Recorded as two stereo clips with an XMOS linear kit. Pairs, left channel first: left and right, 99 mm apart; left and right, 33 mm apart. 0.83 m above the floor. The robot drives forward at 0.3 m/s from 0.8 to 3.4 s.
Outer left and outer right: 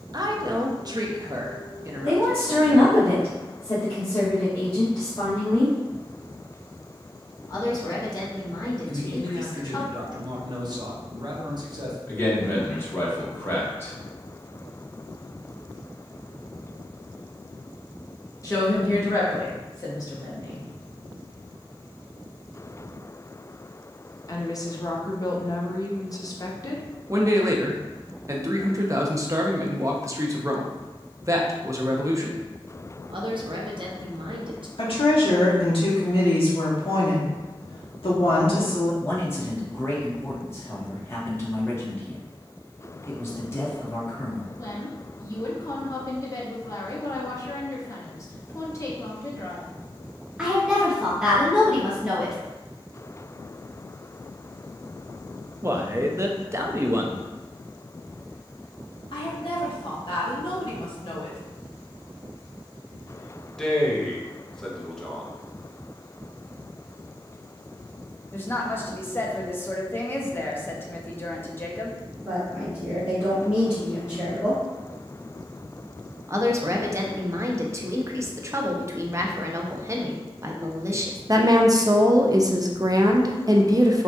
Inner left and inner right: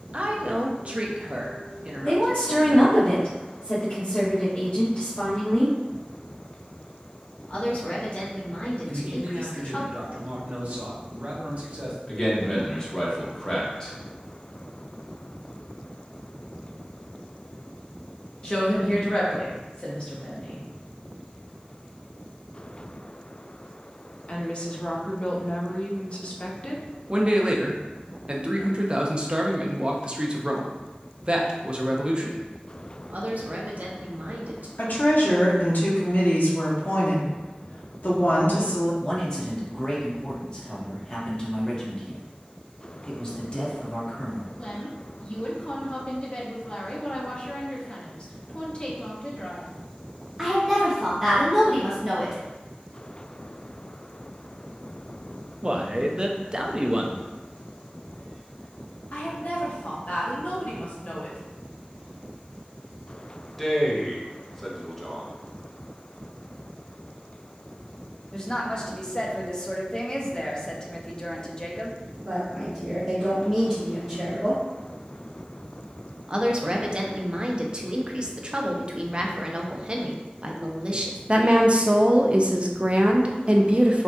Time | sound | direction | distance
0.1 | a woman speaking | 40° right (ahead or behind) | 0.7 m
2.0 | a woman speaking | 40° left (ahead or behind) | 1.7 m
7.5 | a woman speaking | 45° left (ahead or behind) | 1.2 m
8.9 | a man speaking | 45° right (ahead or behind) | 1.0 m
12.1 | a man speaking | 25° left (ahead or behind) | 1.1 m
18.4 | a woman speaking | 35° left (ahead or behind) | 1.1 m
24.3 | a woman speaking | 40° left (ahead or behind) | 0.7 m
27.1 | a man speaking | 35° right (ahead or behind) | 0.7 m
33.1 | a woman speaking | 55° right (ahead or behind) | 0.7 m
34.8 | a woman speaking | 70° left (ahead or behind) | 1.3 m
39.0 | a man speaking | 25° left (ahead or behind) | 1.1 m
44.6 | a woman speaking | 35° left (ahead or behind) | 1.0 m
50.4 | a woman speaking | 10° right (ahead or behind) | 0.9 m
55.6 | a man speaking | 30° right (ahead or behind) | 0.5 m
59.1 | a woman speaking | 60° left (ahead or behind) | 1.3 m
63.6 | a man speaking | 5° left (ahead or behind) | 0.7 m
68.3 | a woman speaking | 20° left (ahead or behind) | 0.7 m
72.2 | a woman speaking | 15° right (ahead or behind) | 1.2 m
76.3 | a woman speaking | 30° right (ahead or behind) | 0.6 m
81.3 | a woman speaking | 40° right (ahead or behind) | 0.5 m